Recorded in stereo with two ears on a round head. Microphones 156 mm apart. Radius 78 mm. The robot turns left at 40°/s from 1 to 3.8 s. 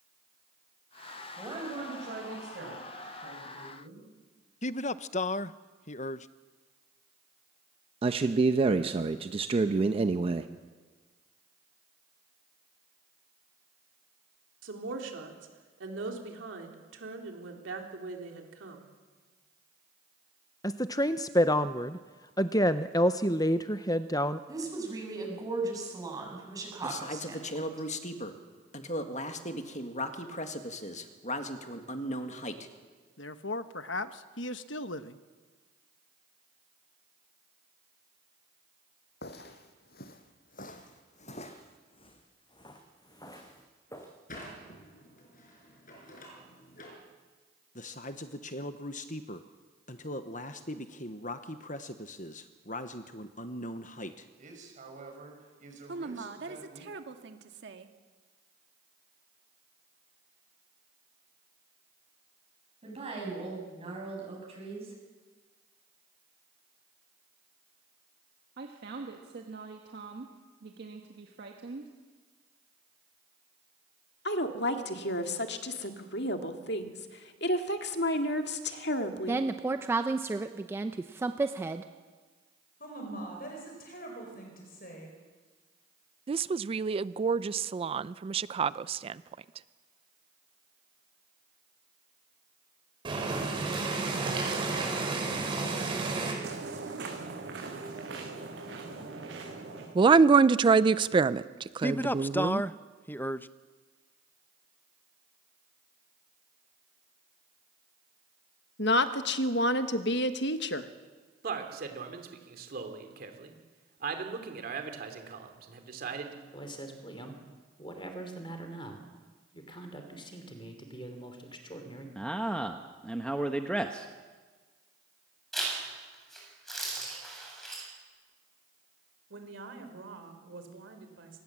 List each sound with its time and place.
1.4 s a woman speaking: 15° right, 4.5 m; by 4.1 s 115° right, 4.5 m
4.6 s a man speaking: 40° left (ahead or behind), 0.6 m
8.0 s a man speaking: 30° right (ahead or behind), 0.8 m
14.6 s a woman speaking: 75° right (ahead or behind), 3.5 m
20.6 s a woman speaking: 20° left (ahead or behind), 0.5 m
24.5 s a woman speaking: 20° right (ahead or behind), 6.5 m
26.8 s a man speaking: 40° left (ahead or behind), 1.9 m
33.2 s a man speaking: 75° left (ahead or behind), 1.0 m
39.2 s footsteps: 60° left (ahead or behind), 2 m; by 44.1 s 15° left (ahead or behind), 4 m
44.3 s a sliding door: 45° left (ahead or behind), 6 m
47.8 s a man speaking: 45° left (ahead or behind), 1.0 m
54.4 s a man speaking: 45° right (ahead or behind), 6.5 m
55.9 s a woman speaking: 65° right (ahead or behind), 1.9 m
62.8 s a woman speaking: 35° right (ahead or behind), 6.5 m
68.6 s a woman speaking: 60° right (ahead or behind), 1.8 m
74.2 s a woman speaking: 65° left (ahead or behind), 2 m
79.3 s a woman speaking: 15° right (ahead or behind), 0.8 m
82.8 s a woman speaking: 50° left (ahead or behind), 4.5 m
86.3 s a woman speaking: 30° right (ahead or behind), 0.6 m
93.0 s boiling: 30° right (ahead or behind), 5 m
96.4 s footsteps: 60° right (ahead or behind), 4 m; by 99.8 s 75° right (ahead or behind), 8.5 m
100.0 s a woman speaking: 25° right (ahead or behind), 0.6 m
101.8 s a man speaking: 10° left (ahead or behind), 0.6 m
108.8 s a woman speaking: 65° left (ahead or behind), 1.3 m
111.4 s a man speaking: 55° right (ahead or behind), 3 m
116.5 s a man speaking: 25° left (ahead or behind), 3 m
122.2 s a man speaking: 5° left (ahead or behind), 0.9 m
125.5 s a zipper: centre (ahead or behind), 8 m
129.3 s a woman speaking: 75° right (ahead or behind), 4 m